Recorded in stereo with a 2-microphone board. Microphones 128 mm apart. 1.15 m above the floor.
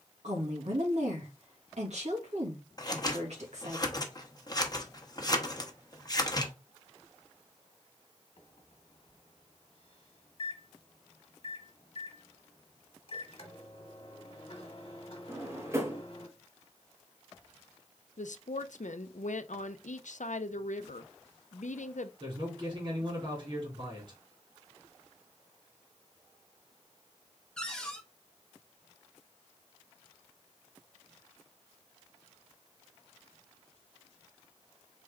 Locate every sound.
0.2 s a woman speaking: 65° right (ahead or behind), 2 m
2.8 s scissors: 30° left (ahead or behind), 0.8 m
8.4 s a microwave: 50° left (ahead or behind), 1.3 m
15.3 s a drawer: 20° right (ahead or behind), 1.3 m
18.2 s a woman speaking: 80° left, 0.5 m
22.2 s a man speaking: 45° right (ahead or behind), 3 m
27.6 s a cupboard door: 5° left (ahead or behind), 1.5 m